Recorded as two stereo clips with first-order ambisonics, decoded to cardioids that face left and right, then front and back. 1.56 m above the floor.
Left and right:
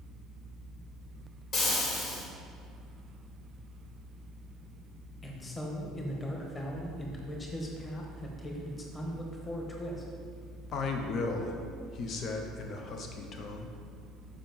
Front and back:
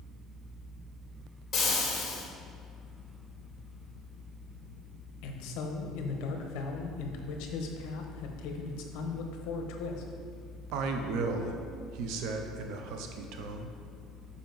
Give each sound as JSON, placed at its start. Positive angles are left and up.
{"t": 1.5, "sound": "frying", "azimuth_deg": 55, "distance_m": 1.6}
{"t": 5.2, "sound": "a man speaking", "azimuth_deg": 15, "distance_m": 0.9}
{"t": 10.7, "sound": "a man speaking", "azimuth_deg": 145, "distance_m": 0.6}